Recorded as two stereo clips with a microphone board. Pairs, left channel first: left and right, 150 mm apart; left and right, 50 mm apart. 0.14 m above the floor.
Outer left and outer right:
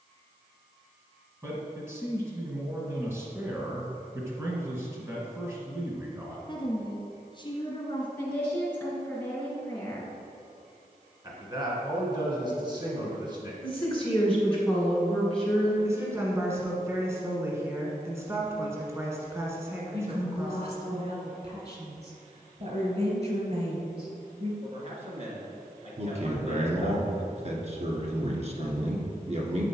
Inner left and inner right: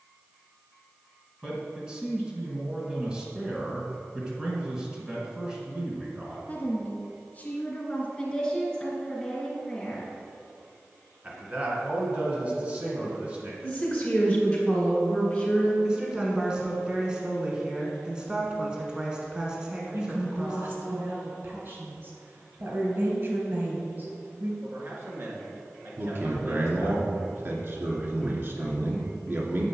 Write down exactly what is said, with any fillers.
But it seems to be more than a spare, which brings us to that first lead we got. Suddenly, she heard a rough conditions of prevailing prayer. After that, all it does is to sing over the The snakes. six years which followed were pure. Mister Dunbar spoke very slowly here, and stopped once or twice to pass his You handkerchief can across his grasp a mouth. well of passions, but revenge remains. We Or perhaps a measure. I tell you Looking things very about long at Sir Henry Stanley, he at me.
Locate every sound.
1.4 s a man speaking: 20° right (ahead or behind), 1.8 m
6.5 s a woman speaking: 30° left (ahead or behind), 1.6 m
8.2 s a woman speaking: 10° left (ahead or behind), 2.5 m
11.2 s a man speaking: 30° right (ahead or behind), 2.0 m
13.6 s a woman speaking: 5° left (ahead or behind), 1.9 m
15.8 s a woman speaking: 20° right (ahead or behind), 1.3 m
19.9 s a woman speaking: 45° right (ahead or behind), 2.5 m
24.6 s a man speaking: 45° right (ahead or behind), 2 m
26.0 s a man speaking: 45° right (ahead or behind), 1.5 m